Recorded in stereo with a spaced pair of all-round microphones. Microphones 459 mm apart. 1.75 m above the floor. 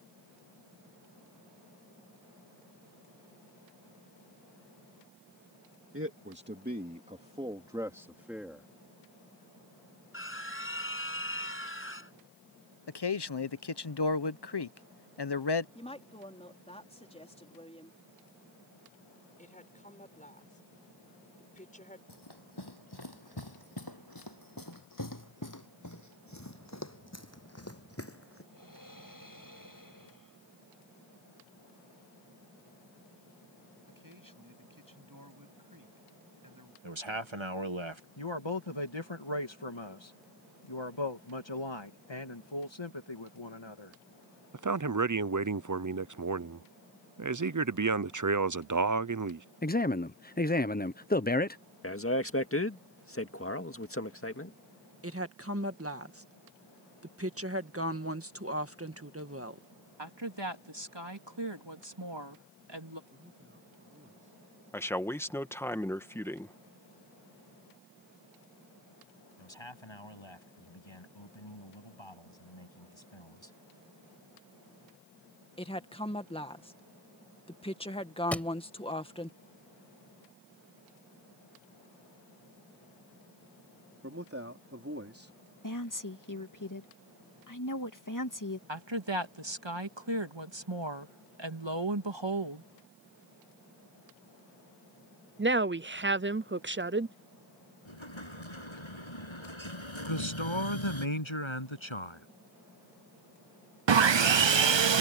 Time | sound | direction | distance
5.9 | a man speaking | 30° right (ahead or behind) | ?
10.1 | a scream | 25° left (ahead or behind) | ?
12.9 | a man speaking | 60° left (ahead or behind) | ?
15.8 | a woman speaking | 15° left (ahead or behind) | ?
19.4 | a woman speaking | 15° left (ahead or behind) | ?
22.1 | running footsteps | 60° left (ahead or behind) | ?
28.5 | breathing | 45° left (ahead or behind) | ?
33.9 | a man speaking | 45° right (ahead or behind) | ?
36.8 | a man speaking | 80° right | ?
38.2 | a man speaking | 70° left (ahead or behind) | ?
44.5 | a man speaking | 40° right (ahead or behind) | ?
49.6 | a man speaking | 20° left (ahead or behind) | ?
51.8 | a man speaking | 30° left (ahead or behind) | ?
55.0 | a woman speaking | 30° right (ahead or behind) | ?
60.0 | a woman speaking | 65° right (ahead or behind) | ?
63.1 | a man speaking | 25° right (ahead or behind) | ?
64.7 | a man speaking | 5° left (ahead or behind) | ?
69.4 | a man speaking | 75° left (ahead or behind) | ?
75.6 | a woman speaking | 10° left (ahead or behind) | ?
78.3 | a thud | 5° left (ahead or behind) | ?
84.0 | a man speaking | 30° right (ahead or behind) | ?
85.6 | a woman speaking | 40° left (ahead or behind) | ?
88.7 | a woman speaking | 70° right (ahead or behind) | ?
95.4 | a woman speaking | 25° right (ahead or behind) | ?
97.8 | an explosion | 85° left | ?
100.1 | a man speaking | 85° left | ?
103.9 | sawing | 70° right (ahead or behind) | ?